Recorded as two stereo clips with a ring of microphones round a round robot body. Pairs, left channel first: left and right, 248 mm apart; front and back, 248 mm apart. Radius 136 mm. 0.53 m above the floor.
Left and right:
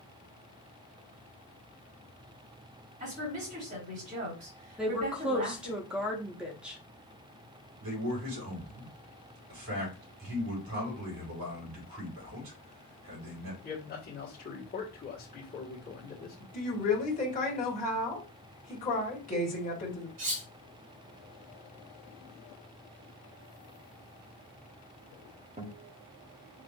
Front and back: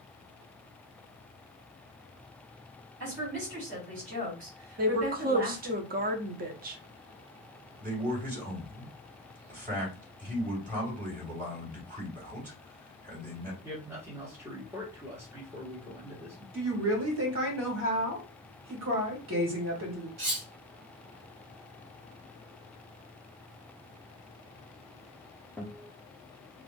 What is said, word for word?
As for Mister Sedley's jokes, they Rebecca were close laughed. to a garden bench. They were his own. A fact he would probably have allowed to creep out had they met. We have nothing else to report to us before we go into this. Do you really think I know how? He cried, gazing up into the...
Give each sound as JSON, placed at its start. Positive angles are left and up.
{"t": 3.0, "sound": "a woman speaking", "azimuth_deg": -150, "distance_m": 2.5}
{"t": 4.8, "sound": "a woman speaking", "azimuth_deg": -175, "distance_m": 0.7}
{"t": 7.8, "sound": "a man speaking", "azimuth_deg": -125, "distance_m": 3.5}
{"t": 13.6, "sound": "a man speaking", "azimuth_deg": 105, "distance_m": 1.4}
{"t": 16.5, "sound": "a woman speaking", "azimuth_deg": 150, "distance_m": 1.6}
{"t": 20.2, "sound": "cutlery clinking", "azimuth_deg": -140, "distance_m": 2.5}
{"t": 25.6, "sound": "a guitar", "azimuth_deg": -75, "distance_m": 1.0}